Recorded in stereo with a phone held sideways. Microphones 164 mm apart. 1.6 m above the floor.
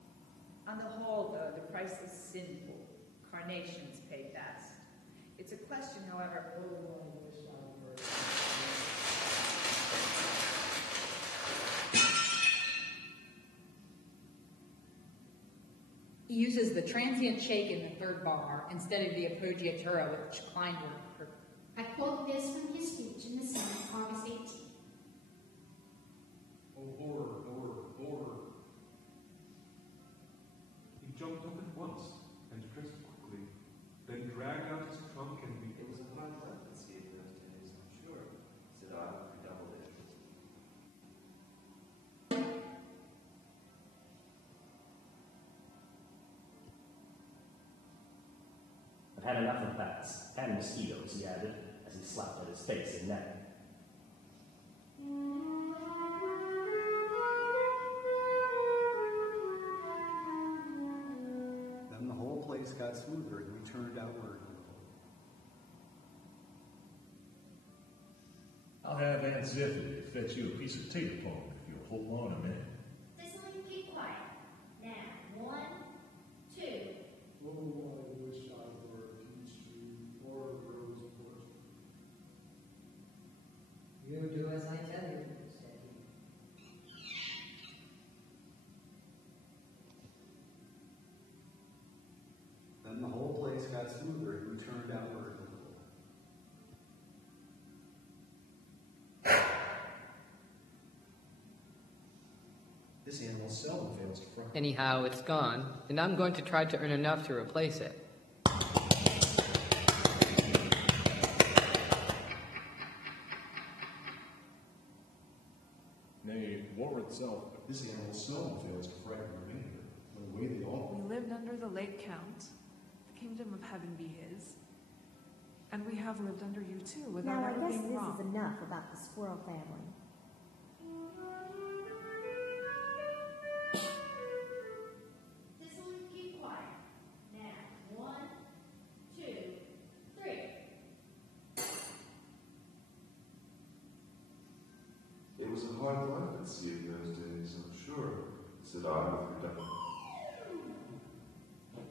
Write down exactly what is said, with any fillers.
On the whole, though, the price is sinful. Carnations pay best. It's a question, however, he uses the transient shake in the third bar instead of the appoggiatura, which Klindworth. I quote this from his speech in the Senate, August eighteenth. Oh, horror, horror, horror. He jumped up at once and dressed quickly, then dragged out his trunk and began. It was a hard life at sea in those days, I'm sure, said I, with redoubled interest. I've had enough of bats and mosquitoes, he added, as he slapped at his face and neck. Then the whole place got smoother and we turned outward. I'll have Aunt Zephyr fetch you a piece of tater pone if you'll hold on a minute. Cicely, be quiet. Now, one, two. Oh, I wish I were a peach tree or a rose bush. You do as I tell you, said he. Then the whole place got smoother and we turned outward. This animal seldom fails to frighten. Anyhow, it's gone, and I'm going to try to earn enough to replace it. Nay, war itself, this animal seldom fails to frighten the remainder. The way they all. We lived under the late Count. The kingdom of heaven be his. And we have lived under you too, without ever being wrong. Now, I guess this is enough about the squirrel family. It was a hard life at sea in those days, I'm sure, said I with redoubled.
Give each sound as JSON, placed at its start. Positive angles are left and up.
{"t": 0.7, "sound": "a woman speaking", "side_deg": -70, "distance_m": 1.7}
{"t": 6.5, "sound": "a man speaking", "side_deg": -80, "distance_m": 6.0}
{"t": 8.0, "sound": "crumpling", "side_deg": -5, "distance_m": 3.0}
{"t": 11.9, "sound": "dishes clattering", "side_deg": -65, "distance_m": 2.5}
{"t": 16.3, "sound": "a woman speaking", "side_deg": 60, "distance_m": 1.1}
{"t": 21.8, "sound": "a woman speaking", "side_deg": -70, "distance_m": 2.0}
{"t": 23.6, "sound": "cutlery clinking", "side_deg": -55, "distance_m": 2.0}
{"t": 26.8, "sound": "a man speaking", "side_deg": -65, "distance_m": 3.5}
{"t": 31.0, "sound": "a man speaking", "side_deg": 0, "distance_m": 2.0}
{"t": 35.8, "sound": "a man speaking", "side_deg": -70, "distance_m": 3.0}
{"t": 42.3, "sound": "a snare drum", "side_deg": -35, "distance_m": 1.6}
{"t": 49.2, "sound": "a man speaking", "side_deg": -30, "distance_m": 1.2}
{"t": 55.0, "sound": "a flute", "side_deg": 35, "distance_m": 4.5}
{"t": 61.9, "sound": "a man speaking", "side_deg": 20, "distance_m": 1.4}
{"t": 68.8, "sound": "a man speaking", "side_deg": 70, "distance_m": 1.4}
{"t": 73.2, "sound": "a woman speaking", "side_deg": -80, "distance_m": 6.5}
{"t": 77.4, "sound": "a man speaking", "side_deg": -45, "distance_m": 4.0}
{"t": 84.0, "sound": "a man speaking", "side_deg": -55, "distance_m": 4.0}
{"t": 86.6, "sound": "a squeak", "side_deg": -40, "distance_m": 0.7}
{"t": 92.8, "sound": "a man speaking", "side_deg": -25, "distance_m": 4.5}
{"t": 99.2, "sound": "breathing", "side_deg": -65, "distance_m": 1.0}
{"t": 103.0, "sound": "a man speaking", "side_deg": -75, "distance_m": 2.0}
{"t": 104.5, "sound": "a man speaking", "side_deg": 0, "distance_m": 0.6}
{"t": 108.5, "sound": "a clap", "side_deg": -30, "distance_m": 0.7}
{"t": 112.3, "sound": "ticking", "side_deg": -55, "distance_m": 1.2}
{"t": 116.2, "sound": "a man speaking", "side_deg": 60, "distance_m": 1.0}
{"t": 117.7, "sound": "a man speaking", "side_deg": 40, "distance_m": 3.0}
{"t": 120.9, "sound": "a woman speaking", "side_deg": 0, "distance_m": 1.0}
{"t": 127.2, "sound": "a woman speaking", "side_deg": 20, "distance_m": 0.6}
{"t": 130.8, "sound": "a flute", "side_deg": -85, "distance_m": 4.0}
{"t": 133.7, "sound": "a snare drum", "side_deg": -35, "distance_m": 0.5}
{"t": 135.6, "sound": "a woman speaking", "side_deg": -45, "distance_m": 2.5}
{"t": 141.6, "sound": "cutlery clinking", "side_deg": -65, "distance_m": 2.0}
{"t": 145.4, "sound": "a man speaking", "side_deg": -40, "distance_m": 3.5}
{"t": 149.6, "sound": "crushing", "side_deg": -45, "distance_m": 3.0}